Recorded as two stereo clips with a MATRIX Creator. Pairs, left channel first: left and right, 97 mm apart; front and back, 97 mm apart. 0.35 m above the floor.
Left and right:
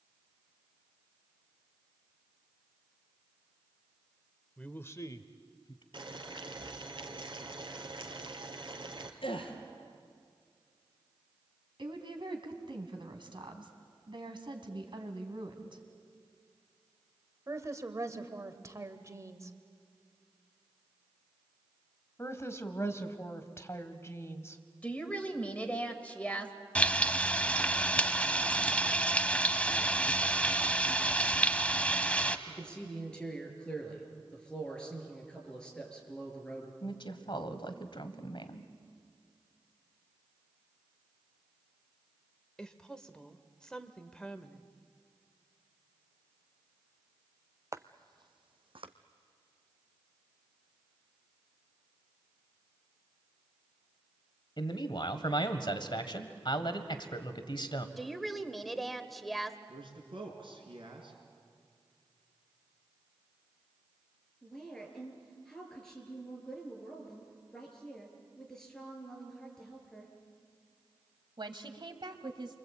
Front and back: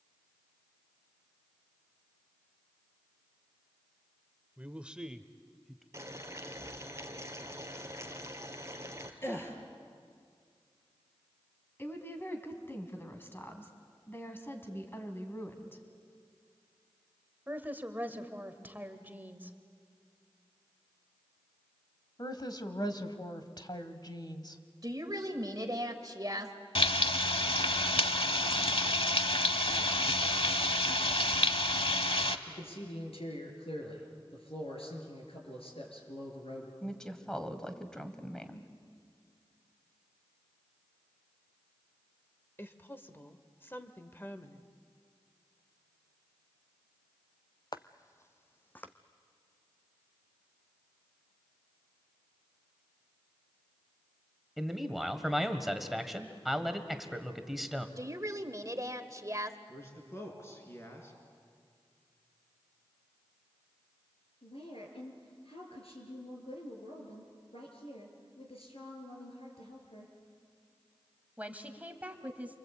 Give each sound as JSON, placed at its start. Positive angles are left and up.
{"t": 4.6, "sound": "a man speaking", "azimuth_deg": 145, "distance_m": 0.8}
{"t": 5.9, "sound": "boiling", "azimuth_deg": -120, "distance_m": 2.0}
{"t": 9.2, "sound": "a gasp", "azimuth_deg": 65, "distance_m": 3.5}
{"t": 11.8, "sound": "a woman speaking", "azimuth_deg": -65, "distance_m": 3.0}
{"t": 17.5, "sound": "a woman speaking", "azimuth_deg": -120, "distance_m": 1.6}
{"t": 22.2, "sound": "a woman speaking", "azimuth_deg": 35, "distance_m": 1.8}
{"t": 24.8, "sound": "a woman speaking", "azimuth_deg": 160, "distance_m": 1.7}
{"t": 26.8, "sound": "frying", "azimuth_deg": 15, "distance_m": 0.9}
{"t": 32.5, "sound": "a man speaking", "azimuth_deg": 10, "distance_m": 6.0}
{"t": 36.8, "sound": "a woman speaking", "azimuth_deg": 80, "distance_m": 1.7}
{"t": 42.6, "sound": "a woman speaking", "azimuth_deg": 20, "distance_m": 1.2}
{"t": 47.7, "sound": "footsteps", "azimuth_deg": -35, "distance_m": 0.6}
{"t": 54.6, "sound": "a man speaking", "azimuth_deg": 95, "distance_m": 1.6}
{"t": 58.0, "sound": "a woman speaking", "azimuth_deg": 180, "distance_m": 1.3}
{"t": 59.7, "sound": "a man speaking", "azimuth_deg": -60, "distance_m": 5.0}
{"t": 64.4, "sound": "a woman speaking", "azimuth_deg": 5, "distance_m": 5.5}
{"t": 71.4, "sound": "a woman speaking", "azimuth_deg": -110, "distance_m": 1.9}